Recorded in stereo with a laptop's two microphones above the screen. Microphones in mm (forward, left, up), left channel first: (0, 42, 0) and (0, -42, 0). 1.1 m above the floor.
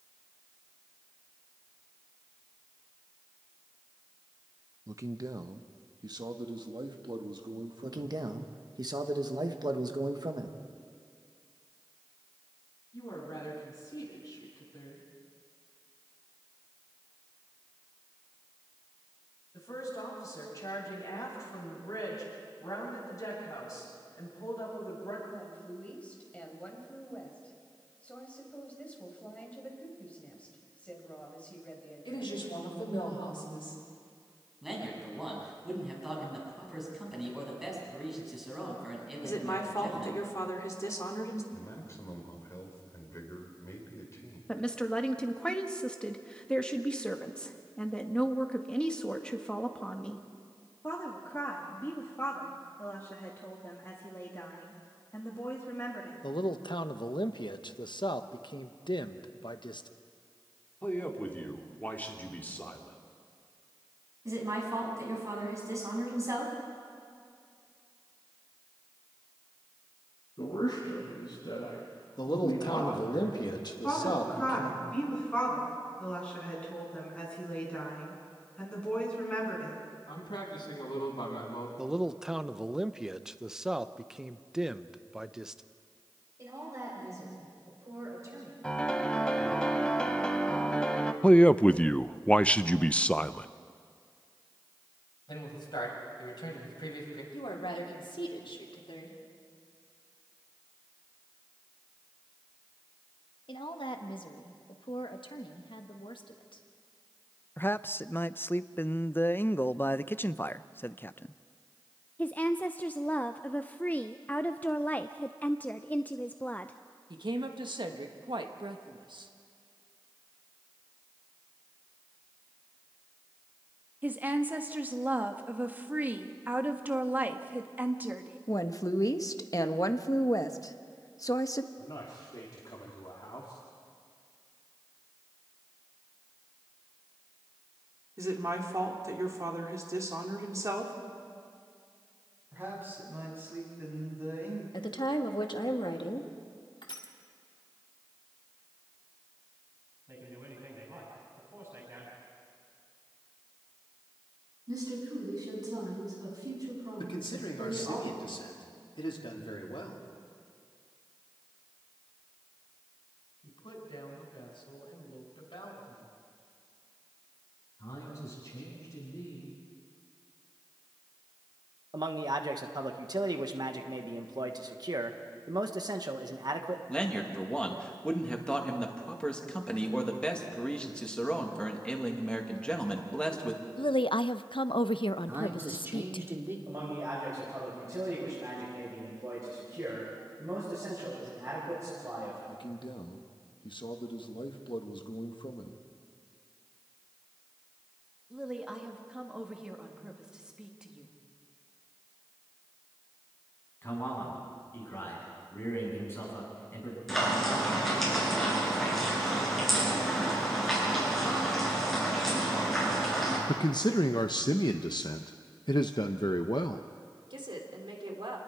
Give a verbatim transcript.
Looking down, he saw that his lifeblood was going from Looking down, he saw that his lifeblood was going from him. You are rather conceited, shrieked the third. The first officer, charging aft from the bridge, rounded the deckhouse and pulled up with a grunt. One flew east and one flew west. So I suppose this will fly into the cuckoo's nest, said Rob as he read the address. It is just one of the mill houses. Lanyard, for one, wouldn't have thought him the properest company or the best Parisian cicerone for an alien. Is it my fault that your father has dishonored him? The maximum of health and vigor may be attained. But Mister Luddington quite insisted there should be servants, and that no work of any sort should fall upon me. Father will cry and be with father, Elisha had told him as he lay dying, and the boys remembered it. The little town of Olympia to the south became dimmed by distance. Play up with you. Why should you be silent? Is it my fault that your father has dishonored himself? The worst of it is that I... The little town of Olympia to the father south cried, became... Be with father, Elisha had told them as he lay dying, and the boys remembered it. I'm practicing a little by my mother. The little town of Olympia to the south became dimmed by distance. In all that misery, the poor attorney... Play up with you. Why should you be silent? Then with a start, he returned to his previous pick. You are rather conceited, shrieked the third. In all that misery, the poor attorney had the worst of it. Perhaps it might sleep in the ingle by the kitchen fire, said the captain. His ancestors' love of a free, out-of-door life had entered into his blood. He came up to Cedric quite breathless. His ancestors' love of a free, out-of-door life had entered. One flew east and one flew west. So I said, "A nice state to come into a house." Is it my fault that your father has dishonored himself? Perhaps it might sleep in the inn. At the time of which I am writing, they can do anything they like. Of course they can. Mister Cooley showed signs of future promise. But considering our Scythian descent, it has done very well. He put down the pencil and looked about him. Times has changed indeed. Among the objects of public utility which magic may be employed to secure, the most essential is an adequate... Lanyard, for one, wouldn't have thought him the properest company or the best Parisian cicerone for an ailing American gentleman blessed with... Lily, I have come over here on purpose to speak to you. Among the objects of public utility which magic may be employed to secure, the most essential is an adequate supply of... Looking down, he saw that his lifeblood was going from him. Lily, I have come over here on purpose to speak to you. Come on, he cried, rearing himself up and... But considering our simian descent, it has done very well. Kiss it and make it well.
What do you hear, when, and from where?
4.9 s a man speaking: 40° right (ahead or behind), 0.9 m; by 8.2 s 65° right (ahead or behind), 2.5 m
7.8 s a man speaking: 55° right (ahead or behind), 1.2 m
12.9 s a woman speaking: 40° left (ahead or behind), 10 m
19.5 s a woman speaking: 40° left (ahead or behind), 9 m
25.3 s a woman speaking: 15° left (ahead or behind), 5 m
32.0 s a woman speaking: 65° left (ahead or behind), 7 m
34.6 s a man speaking: 5° right (ahead or behind), 7 m
39.2 s a woman speaking: 35° left (ahead or behind), 3 m
41.5 s a man speaking: 35° left (ahead or behind), 4.5 m
44.5 s a woman speaking: 10° left (ahead or behind), 1.9 m
50.8 s a woman speaking: 30° left (ahead or behind), 1.6 m
56.2 s a man speaking: 65° left (ahead or behind), 0.9 m
60.8 s a man speaking: 20° left (ahead or behind), 2.5 m
64.2 s a woman speaking: 40° right (ahead or behind), 7.5 m
70.4 s a man speaking: 55° left (ahead or behind), 8.5 m
72.2 s a man speaking: 55° left (ahead or behind), 2 m
73.8 s a woman speaking: 15° left (ahead or behind), 9.5 m
80.1 s a man speaking: 65° left (ahead or behind), 6.5 m
81.8 s a man speaking: 5° right (ahead or behind), 0.8 m
86.4 s a woman speaking: 40° right (ahead or behind), 5 m
88.6 s a piano: 10° left (ahead or behind), 1.0 m
91.2 s a man speaking: 15° left (ahead or behind), 0.6 m
95.3 s a man speaking: 55° left (ahead or behind), 7.5 m
97.3 s a woman speaking: 80° left, 3.5 m
103.5 s a woman speaking: 75° left (ahead or behind), 1.6 m
107.6 s a man speaking: 25° left (ahead or behind), 0.5 m
112.2 s a woman speaking: 20° left (ahead or behind), 0.5 m
117.1 s a woman speaking: 70° right (ahead or behind), 1.5 m
124.0 s a woman speaking: 20° right (ahead or behind), 1.5 m
128.5 s a woman speaking: 40° left (ahead or behind), 1.1 m
131.8 s a man speaking: 50° left (ahead or behind), 2.5 m
138.2 s a woman speaking: 40° right (ahead or behind), 3 m
142.5 s a man speaking: 25° right (ahead or behind), 7 m
144.7 s a woman speaking: 65° left (ahead or behind), 1.4 m
146.8 s crushing: 70° left (ahead or behind), 1.5 m
150.1 s a man speaking: 35° right (ahead or behind), 8 m
154.7 s a woman speaking: 50° right (ahead or behind), 8.5 m
157.0 s a man speaking: 75° left (ahead or behind), 3 m
163.4 s a woman speaking: 80° left, 5.5 m
167.8 s a man speaking: 40° left (ahead or behind), 9.5 m
171.9 s a man speaking: 50° right (ahead or behind), 1.3 m
176.9 s a man speaking: 10° left (ahead or behind), 1.7 m
183.8 s a woman speaking: 80° left, 0.6 m
185.3 s a man speaking: 30° right (ahead or behind), 3 m
186.7 s a man speaking: 40° right (ahead or behind), 4.5 m
192.5 s a man speaking: 70° left (ahead or behind), 1.3 m
198.3 s a woman speaking: 10° right (ahead or behind), 1.7 m
203.8 s a man speaking: 30° left (ahead or behind), 8 m
207.1 s frying: centre (ahead or behind), 10 m
213.5 s a man speaking: 60° left (ahead or behind), 0.6 m
217.3 s a woman speaking: 70° right (ahead or behind), 2.5 m